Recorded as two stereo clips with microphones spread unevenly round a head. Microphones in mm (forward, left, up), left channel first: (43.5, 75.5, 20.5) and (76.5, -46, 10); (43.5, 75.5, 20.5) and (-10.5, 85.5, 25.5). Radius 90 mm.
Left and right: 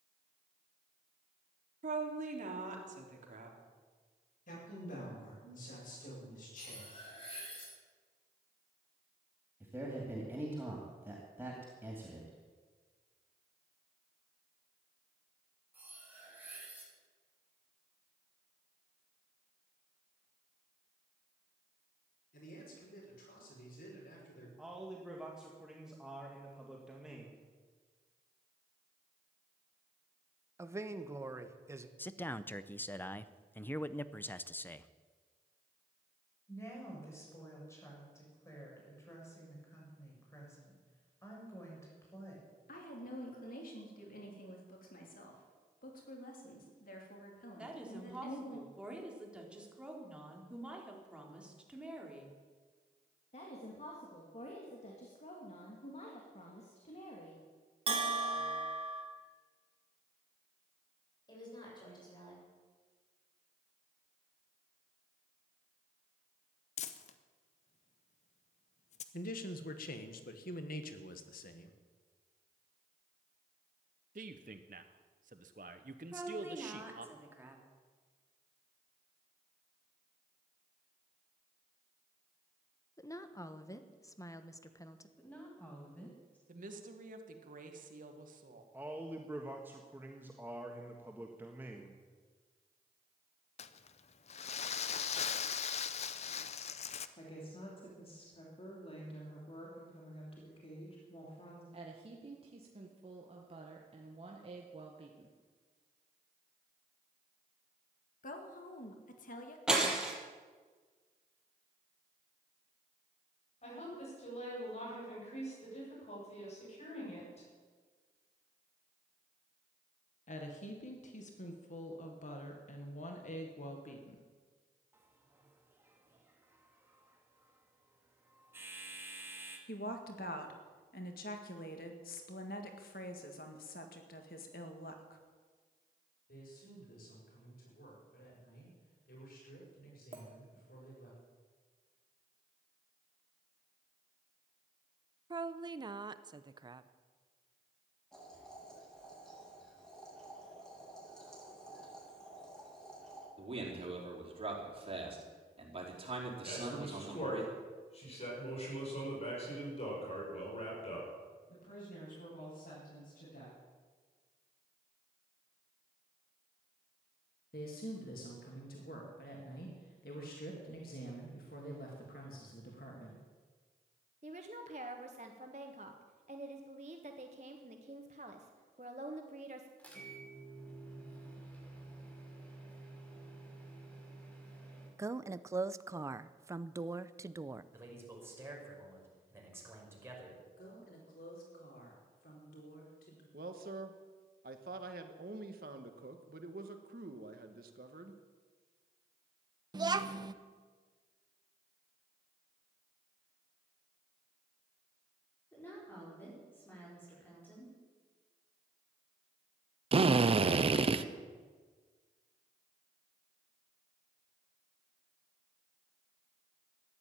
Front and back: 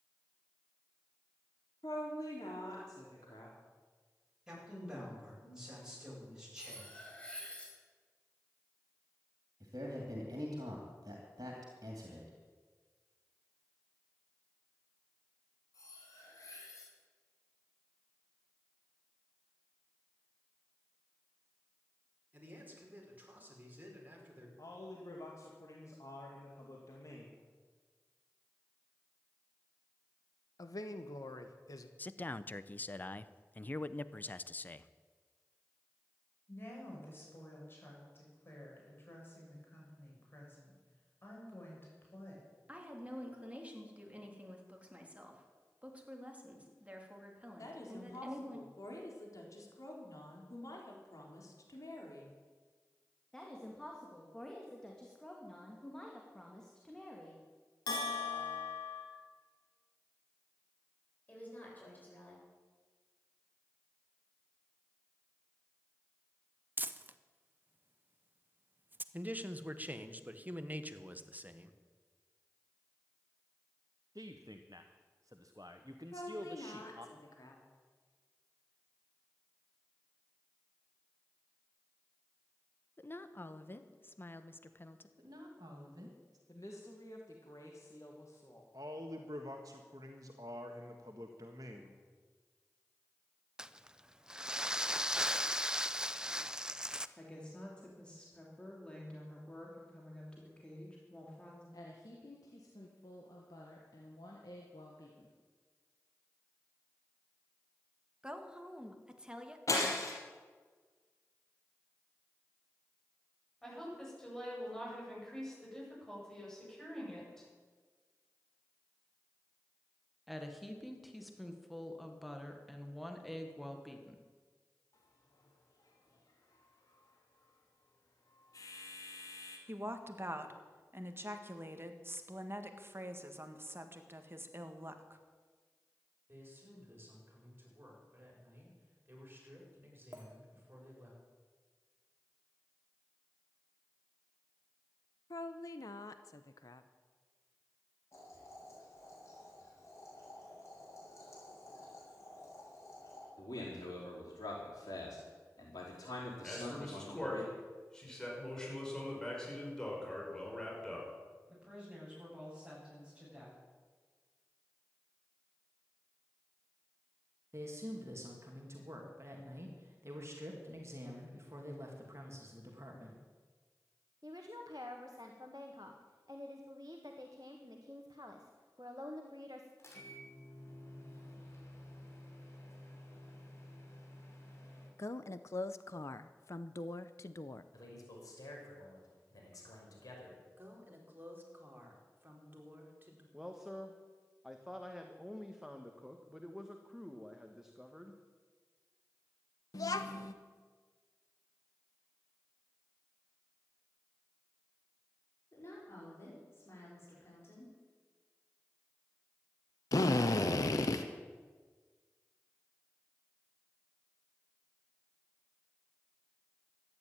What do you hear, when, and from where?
1.8 s a woman speaking: 55° right, 3.5 m
4.5 s a man speaking: 90° left, 9.5 m
6.6 s cutlery clinking: 60° left, 5.5 m
9.6 s a man speaking: 155° right, 2.5 m
15.7 s cutlery clinking: straight ahead, 5.5 m
22.3 s a man speaking: 115° left, 5.5 m
24.6 s a man speaking: 10° left, 2.5 m
30.6 s a man speaking: 5° right, 1.4 m
32.0 s a man speaking: 40° left, 0.6 m
36.5 s a woman speaking: 35° left, 7.5 m
42.7 s a woman speaking: 105° left, 3.5 m
47.6 s a woman speaking: 5° left, 4 m
53.3 s a woman speaking: 70° left, 3 m
57.9 s a bell: 30° right, 3.5 m
61.3 s a woman speaking: 50° left, 9 m
66.8 s crumpling: 130° left, 0.7 m
69.1 s a man speaking: 110° left, 1.4 m
74.2 s a man speaking: 125° right, 0.9 m
76.1 s a woman speaking: straight ahead, 3.5 m
83.0 s a woman speaking: 40° left, 1.3 m
85.2 s a woman speaking: 175° right, 2.5 m
86.5 s a woman speaking: 70° right, 2 m
88.7 s a man speaking: 155° right, 1.5 m
93.6 s crumpling: 100° left, 0.6 m
97.2 s a woman speaking: 65° left, 3 m
101.7 s a woman speaking: 35° right, 1.8 m
108.2 s a woman speaking: 95° left, 1.8 m
109.7 s breaking glass: 10° left, 4 m
113.6 s a woman speaking: 70° left, 9.5 m
120.3 s a woman speaking: 80° left, 1.8 m
124.9 s a bell: 5° right, 2.5 m
129.7 s a woman speaking: 130° left, 1.8 m
136.3 s a man speaking: 120° left, 8 m
140.1 s a clink: 135° right, 1.7 m
145.3 s a woman speaking: 20° right, 0.8 m
148.1 s boiling: 20° left, 7.5 m
153.4 s a man speaking: 35° right, 5 m
156.4 s a man speaking: 70° left, 5.5 m
161.5 s a woman speaking: 95° left, 8.5 m
167.5 s a man speaking: 135° left, 2.5 m
174.2 s a woman speaking: 130° right, 1.5 m
179.8 s a microwave: 25° left, 6 m
185.0 s a woman speaking: 15° right, 0.6 m
187.7 s a man speaking: 5° right, 6 m
190.6 s a woman speaking: 120° left, 4.5 m
193.3 s a man speaking: 105° right, 1.4 m
199.7 s a child speaking: 20° right, 1.0 m
205.5 s a woman speaking: 30° left, 5 m
209.9 s a drill: 35° right, 0.9 m